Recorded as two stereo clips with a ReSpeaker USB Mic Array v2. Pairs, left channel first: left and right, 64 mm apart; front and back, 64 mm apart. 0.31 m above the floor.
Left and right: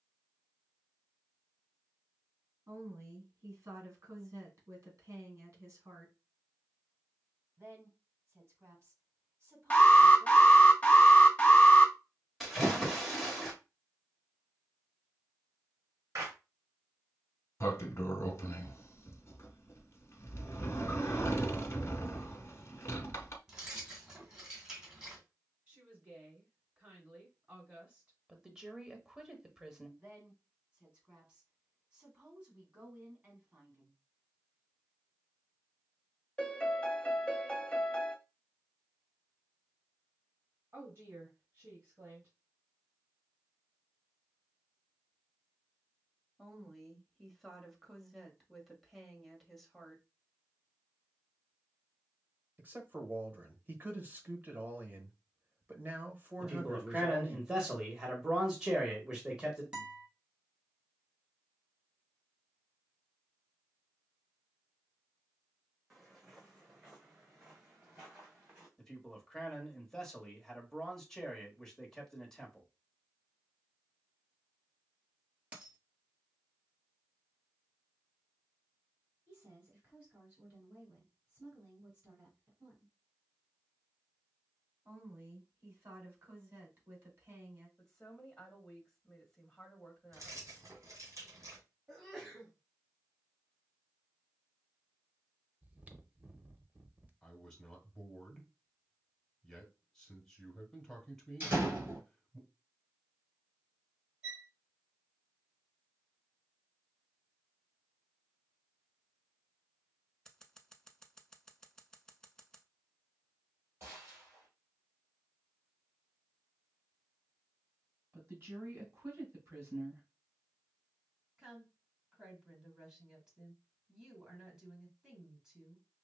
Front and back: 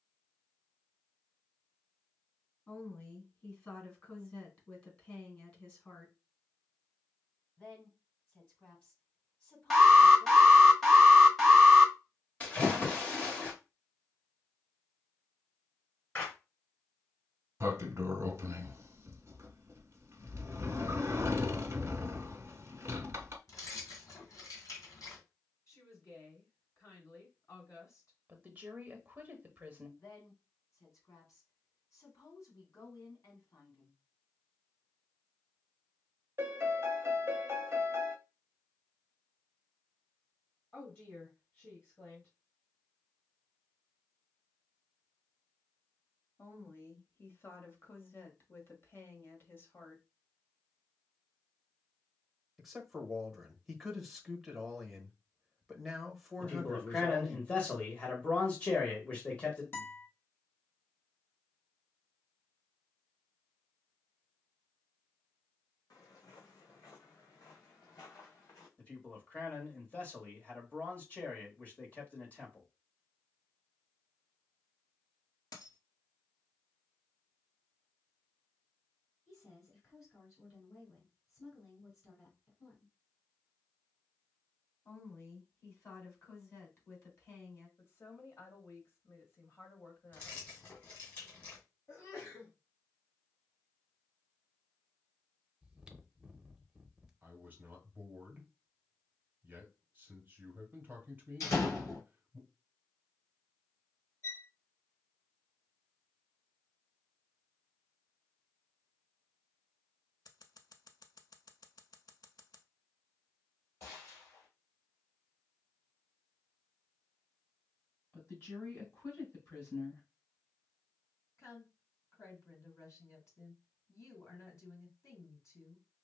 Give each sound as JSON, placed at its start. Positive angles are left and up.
{"t": 2.7, "sound": "a woman speaking", "azimuth_deg": -60, "distance_m": 2.5}
{"t": 7.6, "sound": "a woman speaking", "azimuth_deg": -55, "distance_m": 2.0}
{"t": 9.7, "sound": "an alarm", "azimuth_deg": 80, "distance_m": 1.0}
{"t": 12.4, "sound": "a splash", "azimuth_deg": 0, "distance_m": 1.4}
{"t": 16.1, "sound": "a clap", "azimuth_deg": -55, "distance_m": 3.0}
{"t": 17.6, "sound": "a sliding door", "azimuth_deg": 135, "distance_m": 0.7}
{"t": 23.5, "sound": "keys jangling", "azimuth_deg": -15, "distance_m": 2.0}
{"t": 25.7, "sound": "a woman speaking", "azimuth_deg": -30, "distance_m": 2.0}
{"t": 28.3, "sound": "a woman speaking", "azimuth_deg": -160, "distance_m": 0.9}
{"t": 30.0, "sound": "a woman speaking", "azimuth_deg": -20, "distance_m": 2.5}
{"t": 36.4, "sound": "a piano", "azimuth_deg": 150, "distance_m": 0.7}
{"t": 40.7, "sound": "a woman speaking", "azimuth_deg": -50, "distance_m": 2.0}
{"t": 46.4, "sound": "a woman speaking", "azimuth_deg": 0, "distance_m": 1.1}
{"t": 52.6, "sound": "a man speaking", "azimuth_deg": -90, "distance_m": 1.0}
{"t": 56.4, "sound": "a man speaking", "azimuth_deg": -30, "distance_m": 1.1}
{"t": 59.7, "sound": "a guitar", "azimuth_deg": -25, "distance_m": 1.2}
{"t": 65.9, "sound": "footsteps", "azimuth_deg": -5, "distance_m": 1.3}
{"t": 68.8, "sound": "a man speaking", "azimuth_deg": 15, "distance_m": 1.2}
{"t": 75.5, "sound": "a dropped coin", "azimuth_deg": -20, "distance_m": 1.2}
{"t": 79.3, "sound": "a woman speaking", "azimuth_deg": -30, "distance_m": 3.0}
{"t": 84.8, "sound": "a woman speaking", "azimuth_deg": -40, "distance_m": 2.0}
{"t": 87.8, "sound": "a woman speaking", "azimuth_deg": 10, "distance_m": 1.5}
{"t": 90.1, "sound": "keys jangling", "azimuth_deg": -55, "distance_m": 2.0}
{"t": 91.9, "sound": "a sneeze", "azimuth_deg": -15, "distance_m": 1.6}
{"t": 95.6, "sound": "chewing", "azimuth_deg": -120, "distance_m": 0.6}
{"t": 97.2, "sound": "a man speaking", "azimuth_deg": 165, "distance_m": 1.4}
{"t": 101.4, "sound": "a door slam", "azimuth_deg": -35, "distance_m": 3.0}
{"t": 104.2, "sound": "a violin", "azimuth_deg": -30, "distance_m": 0.8}
{"t": 110.2, "sound": "scissors", "azimuth_deg": 5, "distance_m": 0.6}
{"t": 113.8, "sound": "a gunshot", "azimuth_deg": -40, "distance_m": 3.5}
{"t": 118.1, "sound": "a woman speaking", "azimuth_deg": -45, "distance_m": 2.5}
{"t": 121.4, "sound": "a woman speaking", "azimuth_deg": -15, "distance_m": 2.5}